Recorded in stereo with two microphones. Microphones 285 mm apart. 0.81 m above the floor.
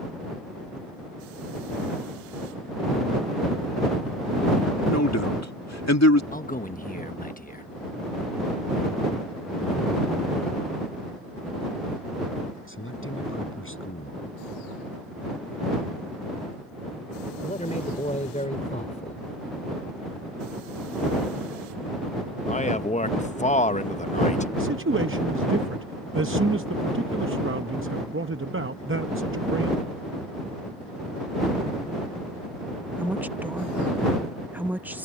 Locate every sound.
4.9 s a man speaking: 65° left (ahead or behind)
6.3 s a man speaking: 30° left (ahead or behind)
12.7 s a man speaking: 45° left (ahead or behind)
17.4 s a man speaking: 25° left (ahead or behind)
22.5 s a man speaking: 25° left (ahead or behind)
24.6 s a man speaking: 45° right (ahead or behind)
33.0 s a woman speaking: 5° right (ahead or behind)